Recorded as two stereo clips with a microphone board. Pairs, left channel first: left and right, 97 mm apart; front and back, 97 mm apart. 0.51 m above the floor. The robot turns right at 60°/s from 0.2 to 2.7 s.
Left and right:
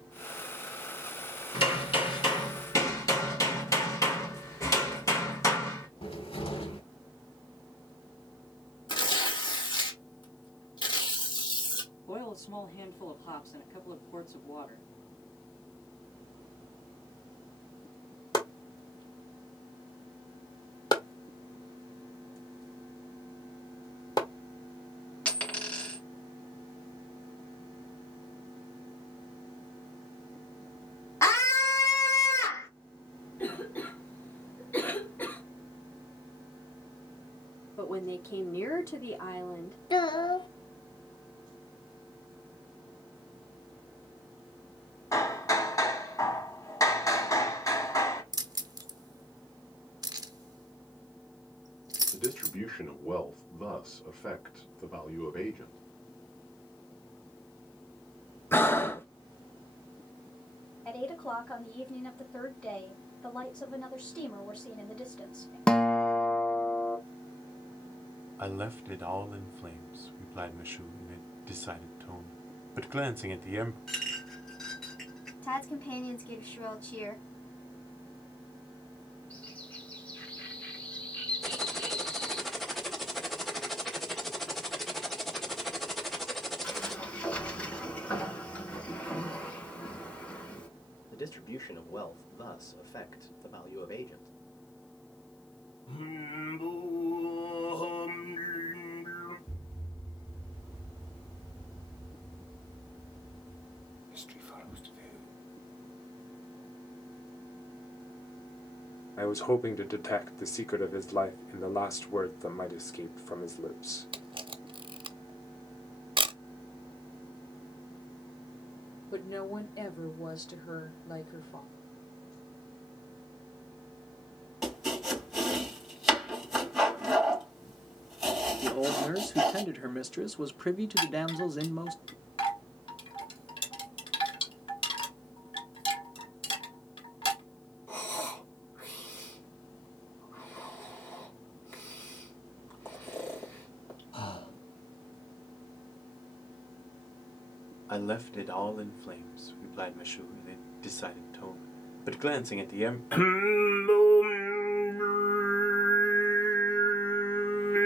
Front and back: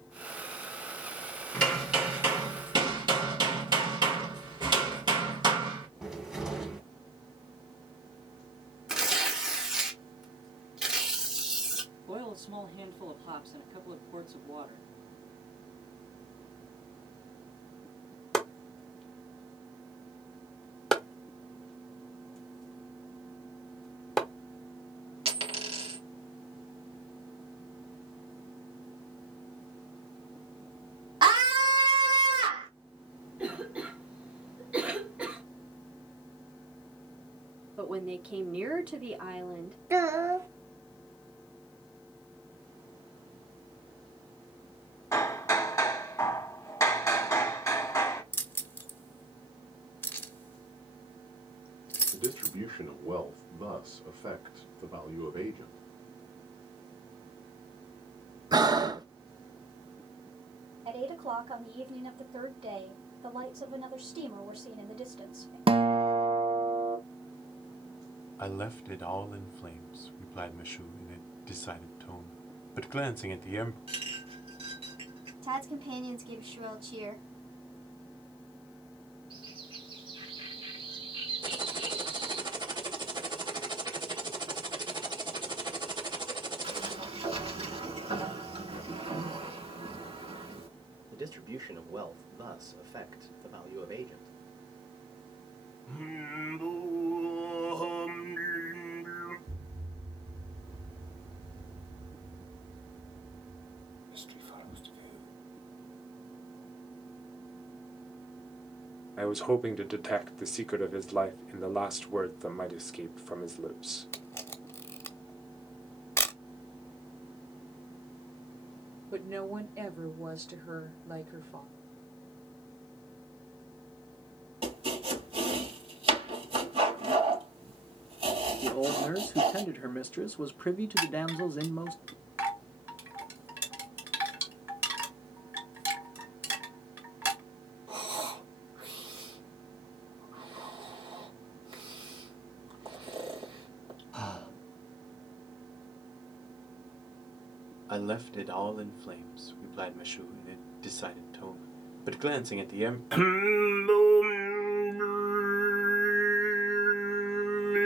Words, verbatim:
Boil a small handful of hops in a couple of quarts of water. But when they came nearer to the island, uh. the distribution of wealth thus affects the value of agent. At eight o'clock on the evening of the third day, the lights of another steamer were seen in the distance. I left it all in flames, replied Michoud in a decided tone, but glancing at the emperor. Tad's companions gave a shrill cheer. The distribution of wealth thus affects the value of agent. I was hoping to detect the secret of his life in the last words that might escape from his lips. But no one ever was to her like her father. The old nurse who tended her mistress was privy to the damsel's inmost... I left it all in flames, replied Michoud in a decided tone, but glancing at the emperor.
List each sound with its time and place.
1.5 s hammering: 75° left, 3 m; by 5.9 s 145° left, 3 m
6.0 s a cupboard door: 95° left, 1.5 m
8.9 s tearing paper: 95° left, 1.6 m
12.1 s a man speaking: 145° left, 3.5 m
18.3 s chopping: 85° left, 1.3 m
25.2 s a dropped coin: 165° left, 2.5 m
31.2 s a scream: 150° left, 3 m
33.4 s a cough: 120° left, 0.8 m
37.8 s a woman speaking: 115° left, 1.3 m
39.9 s a child speaking: 120° left, 0.5 m
45.1 s hammering: 50° left, 1.2 m
48.3 s keys jangling: 55° right, 0.8 m
52.1 s a man speaking: 170° left, 1.8 m
58.5 s breathing: 150° left, 0.5 m
60.9 s a woman speaking: 165° left, 3 m
65.7 s a guitar: 170° left, 0.7 m
68.4 s a man speaking: 50° right, 1.2 m
73.9 s a clink: 175° left, 2.5 m
75.4 s a woman speaking: 165° left, 3.5 m
79.3 s a bird: 160° left, 3 m
81.4 s typing on a keyboard: straight behind, 1.6 m
86.6 s a sliding door: 165° left, 2.5 m
91.1 s a man speaking: 135° left, 1.5 m
95.9 s singing: 80° left, 2 m
99.5 s an explosion: 155° right, 0.9 m
104.1 s whispering: 165° right, 3 m
109.2 s a man speaking: 100° left, 1.2 m
114.1 s a camera shutter: 60° right, 0.7 m
119.1 s a woman speaking: 125° left, 1.7 m
124.6 s chopping: 175° right, 2.5 m
128.6 s a man speaking: 5° right, 0.6 m
131.0 s a chime: 115° left, 2 m
137.9 s breathing: 155° left, 2.5 m
144.1 s breathing: 80° left, 0.7 m
147.9 s a man speaking: 140° left, 1.3 m
153.1 s singing: 85° left, 1.3 m